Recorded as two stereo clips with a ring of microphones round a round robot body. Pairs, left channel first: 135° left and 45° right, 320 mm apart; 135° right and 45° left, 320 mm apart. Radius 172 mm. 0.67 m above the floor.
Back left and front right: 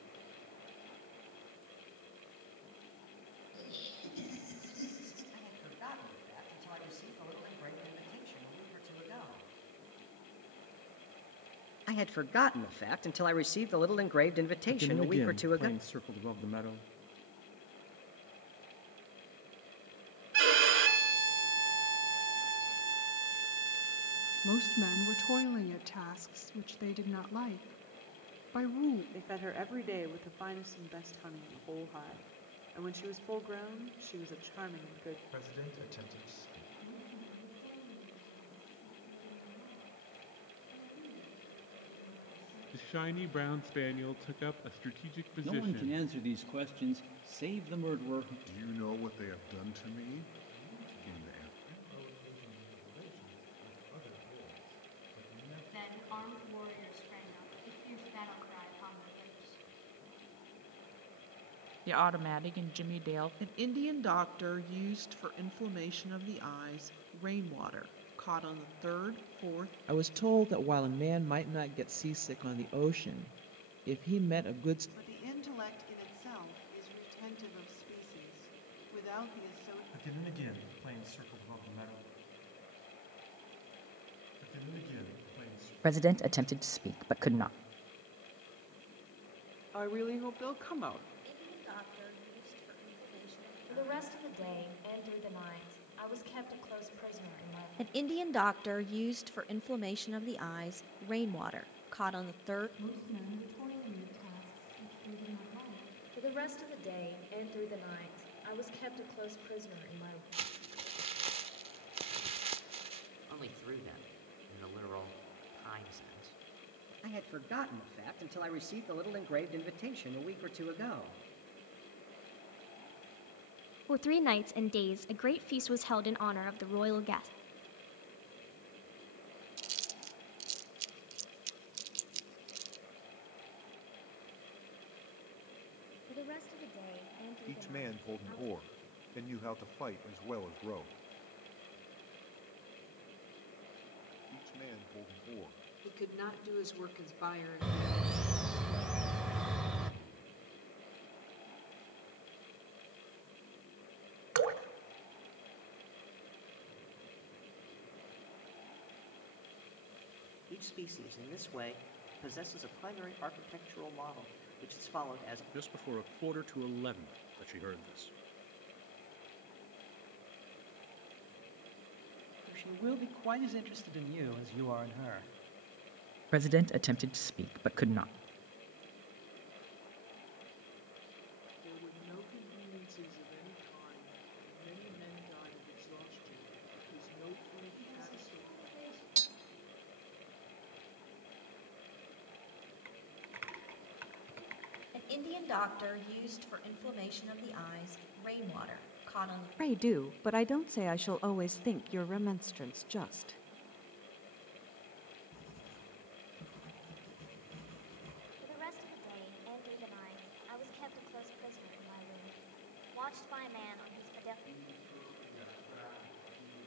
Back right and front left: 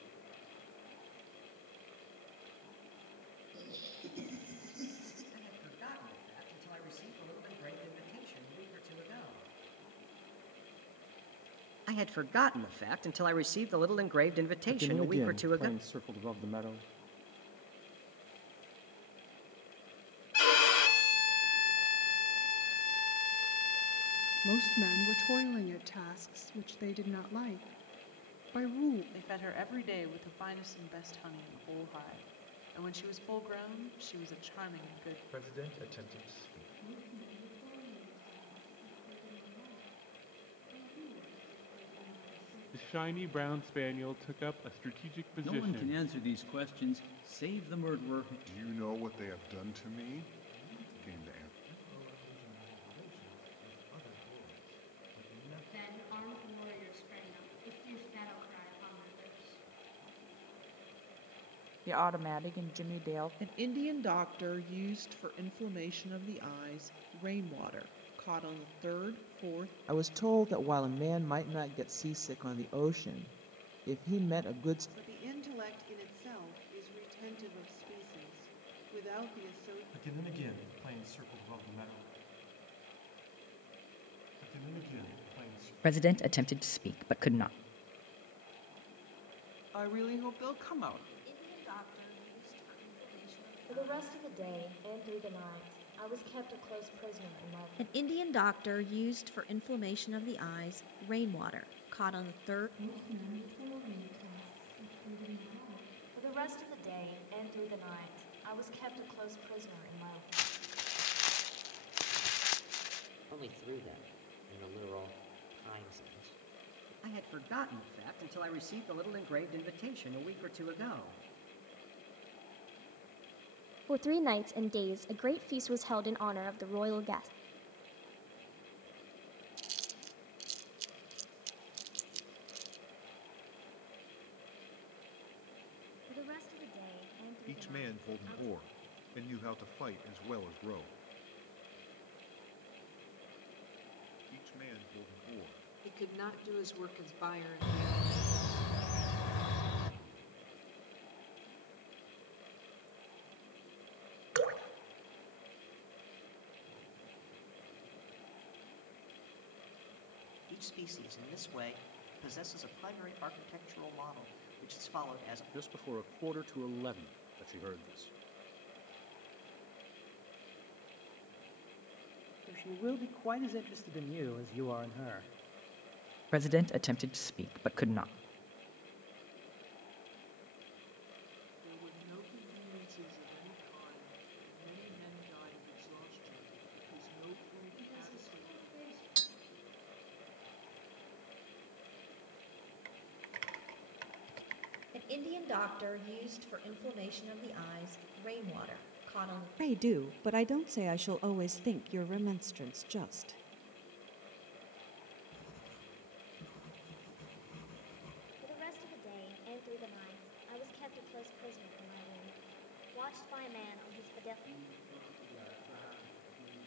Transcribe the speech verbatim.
I had forgotten it that until I received a little engraved invitation a week or two ago. I had forgotten the fact until I received the little engraved invitation a week or two ago. Circled above the meadow. Most men were toiling at tasks which they did not like. By rule, they fed her every day with the finest and best honey in full hive, and when she was full grown, she was a charming and good President attempted to speak. The shiny brown spaniel took up a strategic position. No one can answer these questions, save the murderer. Do you know what they have done to me? Came the answer. Emerald occasionally had relations with other boys, but never. Then armed warriors sprang up, a fierce battle cry upon their lips. The automatic in Jimmie Dale. An Indian doctor used for inflammation of the eyes, rainwater, caught on the third, fourth. I was told that while a man might not get seasick on the ocean, if he met a good... But the intellect in itself is retentive of species, without the association... Again and again, the plane circled above the meadow. Again and again, the plane circled... President attempted to speak, but could not. I really hope they'll come out. Indian doctor used for inflammation of the For the rest of the day, and through the night, I was kept a close prisoner in my... An Indian doctor used for inflammation of the eyes, rainwater, caught on the third... Most men were toiling at tasks which they did not like. For the rest of the day, and through the night, I was kept a close prisoner in my... Only through them, in the literal time sense. I had forgotten the fact until I received the little engraved invitation a week or two ago. For three nights and days, a great feast was held in honor of the royal guest. For the rest of the day and through Each the man night, pulled an oar and knew how to fight as well as row. Each man pulled an oar. He could not do his work as buyer at the auction. Each species, in this way, possesses a primary architectural model, which is followed as... Just before a quarter to eleven that she heard this. For she will be quite as interested in you as you are in her. President attempted to speak, but could not. There were no conveniences of any kind, and many men died of exhaustion because no food adequate... An Indian doctor used for inflammation of the eyes, rainwater, caught on the... I do, but I don't say I shall always think your remonstrance just. For the rest of the day and through the night, I was kept a close prisoner in my room, watched by a man on his fidelity.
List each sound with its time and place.
3.5 s laughter: 125° left, 8.5 m; by 5.2 s 135° left, 7.5 m
5.3 s a man speaking: 160° left, 6 m
11.9 s a man speaking: 90° left, 0.8 m
14.7 s a man speaking: 115° left, 0.9 m
20.3 s a violin: 100° right, 1.4 m
24.4 s a woman speaking: 170° left, 0.9 m
29.1 s a woman speaking: 125° right, 1.5 m
35.3 s a man speaking: 140° left, 3 m
36.8 s a woman speaking: 145° left, 7.5 m
42.7 s a man speaking: 140° left, 0.9 m
45.4 s a man speaking: 105° right, 1.1 m
48.5 s a man speaking: 135° left, 1.1 m
50.5 s a man speaking: 175° right, 3 m
55.7 s a woman speaking: 160° left, 6 m
61.9 s a woman speaking: 30° right, 0.6 m
63.4 s a woman speaking: 10° right, 1.0 m
69.9 s a woman speaking: 25° right, 0.6 m
75.0 s a woman speaking: 105° left, 1.8 m
79.9 s a man speaking: 175° right, 4 m
84.4 s a man speaking: 170° right, 6 m
85.8 s a man speaking: 110° right, 0.5 m
89.7 s a woman speaking: 140° right, 1.4 m
91.1 s a woman speaking: 100° right, 3.5 m
93.7 s a woman speaking: 120° left, 2.5 m
97.8 s a woman speaking: 135° right, 0.7 m
102.8 s a woman speaking: 110° left, 5.5 m
106.2 s a woman speaking: 75° left, 3.5 m
110.3 s crumpling: 115° right, 0.5 m
113.3 s a man speaking: 25° right, 2 m
117.0 s a man speaking: 10° left, 1.3 m
123.9 s a woman speaking: 120° left, 0.7 m
129.6 s chewing: 5° right, 0.6 m
136.1 s a woman speaking: 80° left, 1.5 m
137.5 s a man speaking: 145° right, 0.9 m
144.3 s a man speaking: 150° right, 1.5 m
145.8 s a woman speaking: straight behind, 2 m
147.6 s a bird: 135° right, 1.6 m
154.3 s dripping: 10° right, 2 m
160.5 s a man speaking: 140° right, 2 m
165.5 s a man speaking: 25° right, 0.5 m
172.5 s a man speaking: 50° right, 1.3 m
176.3 s a man speaking: 45° right, 0.5 m
181.6 s a woman speaking: 85° left, 1.6 m
187.7 s a woman speaking: 160° left, 8.5 m
189.2 s tapping: 15° left, 0.9 m
192.8 s typing on a keyboard: 40° left, 1.1 m
194.9 s a woman speaking: 110° left, 3 m
199.6 s a woman speaking: 55° left, 0.6 m
205.3 s writing: 175° right, 4.5 m
208.4 s a woman speaking: 70° right, 2.5 m
214.4 s a man speaking: 125° left, 8.5 m